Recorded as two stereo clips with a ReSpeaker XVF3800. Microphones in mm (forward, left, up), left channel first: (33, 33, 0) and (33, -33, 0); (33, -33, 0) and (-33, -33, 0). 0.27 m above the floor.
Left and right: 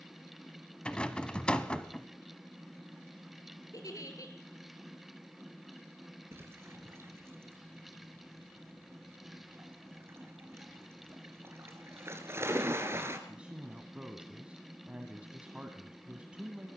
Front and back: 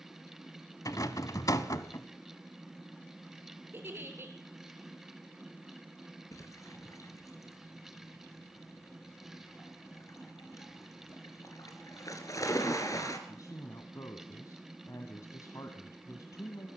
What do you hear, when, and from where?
0.8 s a rattle: 15° left, 1.0 m
3.7 s a giggle: 125° left, 3 m
6.3 s a splash: 35° right, 3 m
13.3 s a woman speaking: 20° right, 1.8 m